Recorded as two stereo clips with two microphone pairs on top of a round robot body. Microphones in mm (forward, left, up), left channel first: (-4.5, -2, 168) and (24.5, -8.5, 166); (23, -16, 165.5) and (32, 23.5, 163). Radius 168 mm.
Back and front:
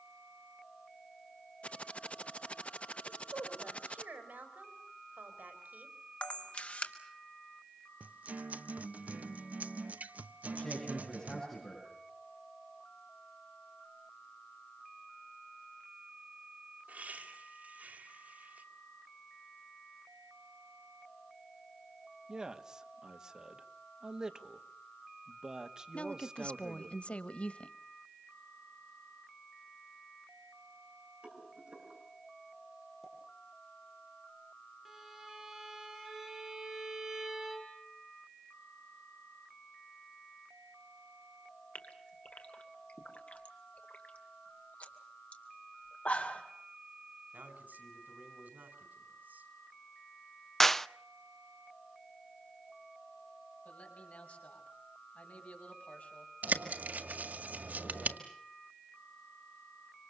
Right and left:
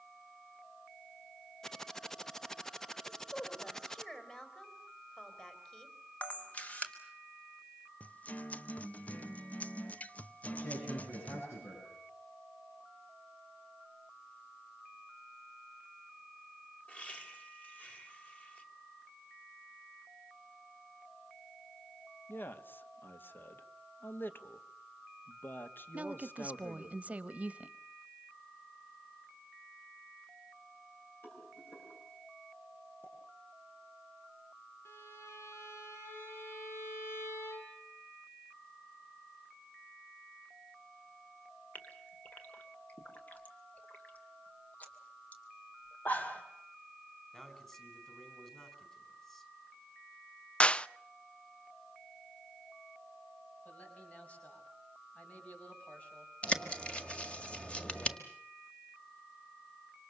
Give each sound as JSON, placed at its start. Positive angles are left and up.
{"t": 1.6, "sound": "typing on a keyboard", "azimuth_deg": 180, "distance_m": 1.1}
{"t": 3.1, "sound": "a woman speaking", "azimuth_deg": -30, "distance_m": 4.5}
{"t": 6.2, "sound": "a camera shutter", "azimuth_deg": -155, "distance_m": 3.0}
{"t": 8.0, "sound": "a guitar", "azimuth_deg": -45, "distance_m": 0.6}
{"t": 10.4, "sound": "a man speaking", "azimuth_deg": -125, "distance_m": 8.5}
{"t": 16.9, "sound": "laughter", "azimuth_deg": -45, "distance_m": 5.0}
{"t": 22.3, "sound": "a man speaking", "azimuth_deg": -75, "distance_m": 1.9}
{"t": 25.9, "sound": "a woman speaking", "azimuth_deg": 125, "distance_m": 1.5}
{"t": 31.2, "sound": "a rattle", "azimuth_deg": -70, "distance_m": 9.0}
{"t": 33.0, "sound": "a pop", "azimuth_deg": -105, "distance_m": 7.5}
{"t": 34.9, "sound": "a violin", "azimuth_deg": -95, "distance_m": 5.0}
{"t": 41.8, "sound": "a gasp", "azimuth_deg": -155, "distance_m": 2.5}
{"t": 47.3, "sound": "a man speaking", "azimuth_deg": -25, "distance_m": 5.0}
{"t": 50.6, "sound": "a clap", "azimuth_deg": -120, "distance_m": 0.8}
{"t": 53.6, "sound": "a man speaking", "azimuth_deg": -160, "distance_m": 6.5}
{"t": 56.4, "sound": "a bird", "azimuth_deg": -40, "distance_m": 1.7}